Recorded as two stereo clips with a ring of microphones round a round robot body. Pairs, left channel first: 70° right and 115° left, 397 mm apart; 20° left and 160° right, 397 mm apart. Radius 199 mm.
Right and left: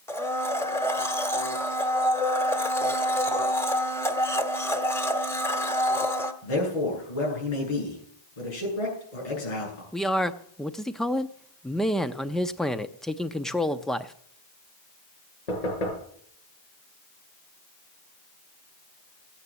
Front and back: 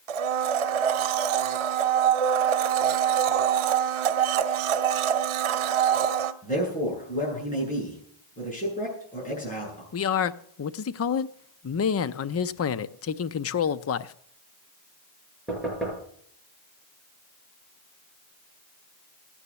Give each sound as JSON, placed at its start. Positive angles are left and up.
{"t": 0.1, "sound": "a blender", "azimuth_deg": -150, "distance_m": 1.2}
{"t": 6.4, "sound": "a man speaking", "azimuth_deg": -50, "distance_m": 9.0}
{"t": 9.9, "sound": "a man speaking", "azimuth_deg": 20, "distance_m": 0.6}
{"t": 15.5, "sound": "knocking", "azimuth_deg": -65, "distance_m": 7.0}